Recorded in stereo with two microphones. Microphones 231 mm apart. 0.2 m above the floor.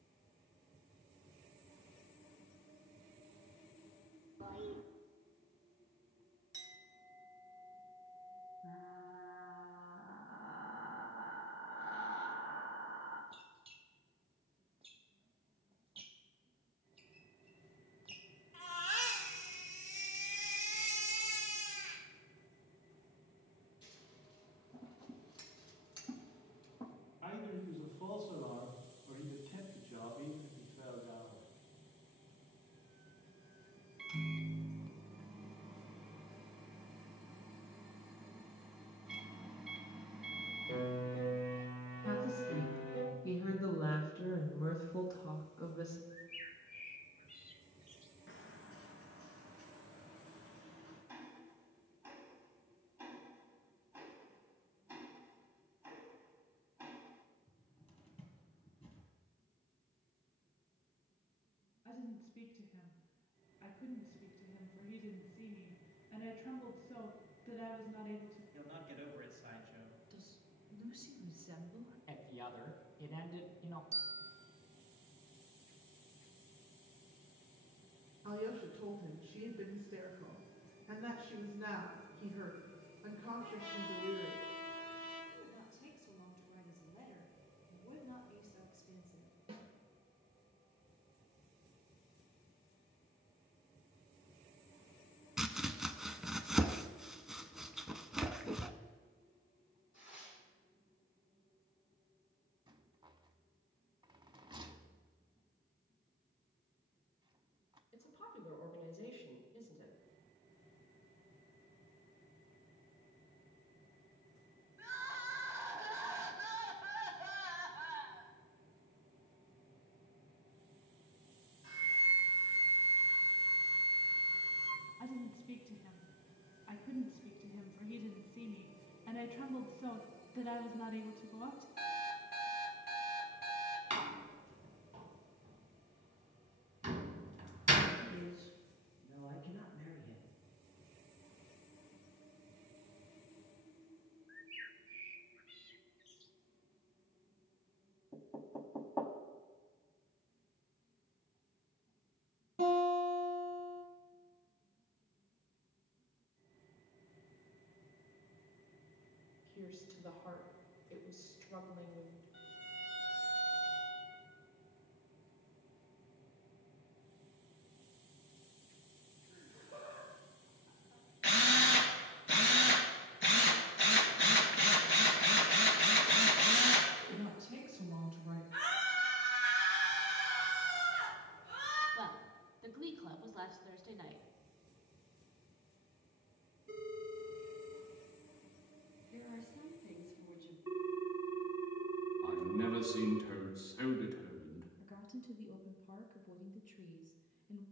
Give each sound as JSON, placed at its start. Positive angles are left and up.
{"t": 4.4, "sound": "a toilet flushing", "side_deg": -35, "distance_m": 0.8}
{"t": 6.5, "sound": "a clink", "side_deg": -15, "distance_m": 1.7}
{"t": 8.6, "sound": "frying", "side_deg": 65, "distance_m": 2.0}
{"t": 13.3, "sound": "a squeak", "side_deg": -25, "distance_m": 0.7}
{"t": 18.5, "sound": "a baby crying", "side_deg": 35, "distance_m": 1.8}
{"t": 23.8, "sound": "scissors", "side_deg": 20, "distance_m": 3.5}
{"t": 27.2, "sound": "a man speaking", "side_deg": 35, "distance_m": 1.8}
{"t": 34.0, "sound": "a microwave", "side_deg": -5, "distance_m": 1.2}
{"t": 40.7, "sound": "a piano", "side_deg": 40, "distance_m": 4.0}
{"t": 42.0, "sound": "a woman speaking", "side_deg": 15, "distance_m": 1.5}
{"t": 46.1, "sound": "a bird", "side_deg": 35, "distance_m": 0.9}
{"t": 48.3, "sound": "footsteps", "side_deg": 55, "distance_m": 1.1}
{"t": 51.1, "sound": "ticking", "side_deg": -10, "distance_m": 1.1}
{"t": 57.5, "sound": "a cupboard door", "side_deg": 25, "distance_m": 2.5}
{"t": 61.9, "sound": "a woman speaking", "side_deg": 25, "distance_m": 3.0}
{"t": 68.5, "sound": "a man speaking", "side_deg": -35, "distance_m": 3.0}
{"t": 70.1, "sound": "a woman speaking", "side_deg": -20, "distance_m": 1.9}
{"t": 72.1, "sound": "a man speaking", "side_deg": 15, "distance_m": 1.4}
{"t": 73.9, "sound": "a bell", "side_deg": 70, "distance_m": 1.5}
{"t": 78.2, "sound": "a woman speaking", "side_deg": -25, "distance_m": 1.5}
{"t": 83.4, "sound": "a trumpet", "side_deg": 75, "distance_m": 3.0}
{"t": 85.3, "sound": "a woman speaking", "side_deg": 35, "distance_m": 1.5}
{"t": 89.5, "sound": "a snare drum", "side_deg": -25, "distance_m": 2.5}
{"t": 95.4, "sound": "chopping", "side_deg": 0, "distance_m": 0.5}
{"t": 99.9, "sound": "tearing paper", "side_deg": 55, "distance_m": 3.5}
{"t": 102.7, "sound": "a rattle", "side_deg": -20, "distance_m": 0.6}
{"t": 107.9, "sound": "a woman speaking", "side_deg": 30, "distance_m": 3.0}
{"t": 114.8, "sound": "crying", "side_deg": -10, "distance_m": 1.5}
{"t": 121.6, "sound": "a flute", "side_deg": 70, "distance_m": 3.0}
{"t": 125.0, "sound": "a woman speaking", "side_deg": 25, "distance_m": 1.5}
{"t": 131.8, "sound": "an alarm clock", "side_deg": 45, "distance_m": 1.6}
{"t": 133.9, "sound": "a door slam", "side_deg": -30, "distance_m": 0.9}
{"t": 138.0, "sound": "a man speaking", "side_deg": 55, "distance_m": 4.5}
{"t": 144.3, "sound": "a bird", "side_deg": 75, "distance_m": 0.7}
{"t": 148.1, "sound": "knocking", "side_deg": 10, "distance_m": 0.8}
{"t": 152.6, "sound": "a guitar", "side_deg": -40, "distance_m": 3.0}
{"t": 159.4, "sound": "a woman speaking", "side_deg": 10, "distance_m": 4.0}
{"t": 162.3, "sound": "a violin", "side_deg": 65, "distance_m": 1.7}
{"t": 169.3, "sound": "laughter", "side_deg": 70, "distance_m": 4.0}
{"t": 171.2, "sound": "a drill", "side_deg": 60, "distance_m": 2.5}
{"t": 176.9, "sound": "a woman speaking", "side_deg": -30, "distance_m": 4.5}
{"t": 178.5, "sound": "a scream", "side_deg": 55, "distance_m": 4.0}
{"t": 181.9, "sound": "a woman speaking", "side_deg": -20, "distance_m": 1.3}
{"t": 186.7, "sound": "a phone ringing", "side_deg": -40, "distance_m": 2.5}
{"t": 189.1, "sound": "a woman speaking", "side_deg": 45, "distance_m": 1.6}
{"t": 190.7, "sound": "a ringtone", "side_deg": -15, "distance_m": 0.6}
{"t": 192.2, "sound": "a man speaking", "side_deg": 15, "distance_m": 1.7}
{"t": 194.8, "sound": "a woman speaking", "side_deg": 35, "distance_m": 1.8}